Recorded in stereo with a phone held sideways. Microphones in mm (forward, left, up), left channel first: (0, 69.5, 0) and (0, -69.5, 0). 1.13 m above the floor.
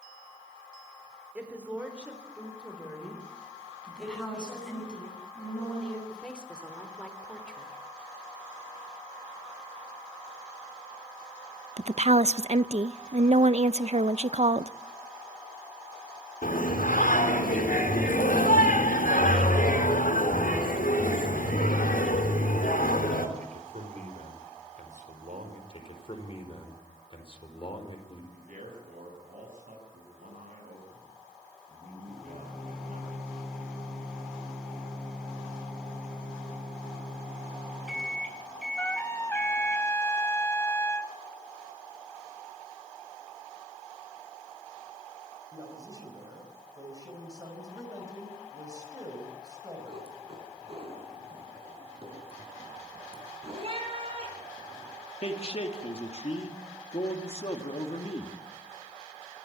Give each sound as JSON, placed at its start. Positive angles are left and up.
{"t": 1.4, "sound": "a woman speaking", "side_deg": -10, "distance_m": 4.0}
{"t": 3.8, "sound": "a woman speaking", "side_deg": 5, "distance_m": 10.0}
{"t": 6.1, "sound": "a woman speaking", "side_deg": 5, "distance_m": 3.5}
{"t": 11.8, "sound": "a woman speaking", "side_deg": -50, "distance_m": 0.6}
{"t": 16.4, "sound": "singing", "side_deg": 80, "distance_m": 3.0}
{"t": 23.4, "sound": "a man speaking", "side_deg": -60, "distance_m": 4.0}
{"t": 25.7, "sound": "a man speaking", "side_deg": 40, "distance_m": 4.5}
{"t": 28.3, "sound": "a man speaking", "side_deg": -75, "distance_m": 8.5}
{"t": 32.1, "sound": "a microwave", "side_deg": 0, "distance_m": 7.0}
{"t": 38.8, "sound": "a trumpet", "side_deg": 20, "distance_m": 1.0}
{"t": 45.5, "sound": "a man speaking", "side_deg": -25, "distance_m": 5.5}
{"t": 49.9, "sound": "a cat meowing", "side_deg": -45, "distance_m": 5.5}
{"t": 55.2, "sound": "a man speaking", "side_deg": 45, "distance_m": 2.5}